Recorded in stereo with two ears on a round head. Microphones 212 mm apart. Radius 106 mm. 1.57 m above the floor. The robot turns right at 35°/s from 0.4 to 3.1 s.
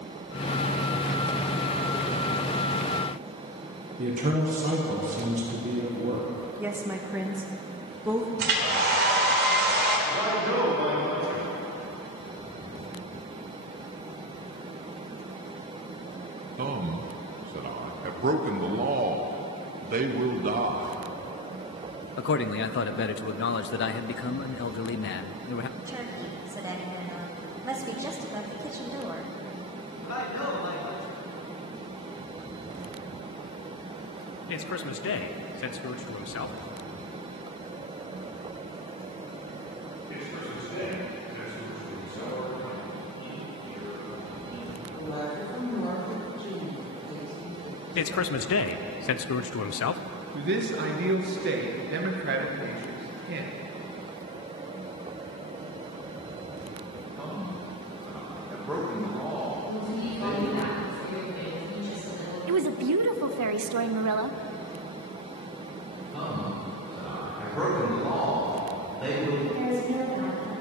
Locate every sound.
4.0 s a man speaking: 35° right (ahead or behind), 1.6 m
6.6 s a woman speaking: 10° right (ahead or behind), 1.4 m
8.4 s a hair dryer: 45° right (ahead or behind), 1.6 m
10.1 s a man speaking: 20° right (ahead or behind), 3.5 m
16.6 s a man speaking: 35° right (ahead or behind), 1.0 m
22.2 s a man speaking: 50° left (ahead or behind), 0.5 m
25.8 s a woman speaking: 15° right (ahead or behind), 1.5 m
30.0 s a man speaking: 75° left (ahead or behind), 2.5 m
34.5 s a man speaking: 60° left (ahead or behind), 0.8 m
40.1 s a man speaking: 20° left (ahead or behind), 5 m
42.0 s a man speaking: 20° left (ahead or behind), 5 m
44.9 s a woman speaking: 20° left (ahead or behind), 4 m
48.0 s a man speaking: 60° left (ahead or behind), 0.5 m
50.3 s a man speaking: 45° right (ahead or behind), 1.6 m
57.2 s a man speaking: centre (ahead or behind), 1.8 m
59.6 s a woman speaking: 45° left (ahead or behind), 5.5 m
62.5 s a woman speaking: 80° right, 0.6 m
66.1 s a man speaking: centre (ahead or behind), 5 m
69.5 s a woman speaking: 30° right (ahead or behind), 5 m